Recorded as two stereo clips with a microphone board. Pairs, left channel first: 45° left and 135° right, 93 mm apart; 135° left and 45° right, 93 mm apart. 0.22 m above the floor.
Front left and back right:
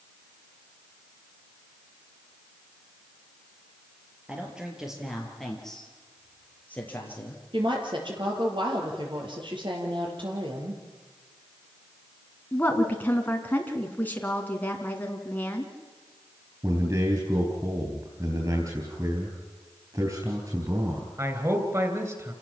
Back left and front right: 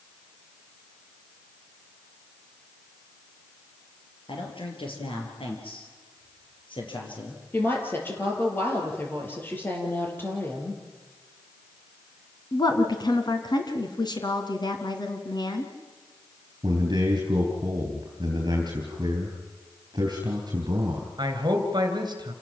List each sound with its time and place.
4.3 s a man speaking: 150° left, 5 m; by 7.4 s 110° left, 5.5 m
7.5 s a woman speaking: 160° right, 5.5 m
12.5 s a woman speaking: 115° left, 3 m
16.6 s a man speaking: 85° right, 3.5 m
21.2 s a man speaking: 80° right, 3 m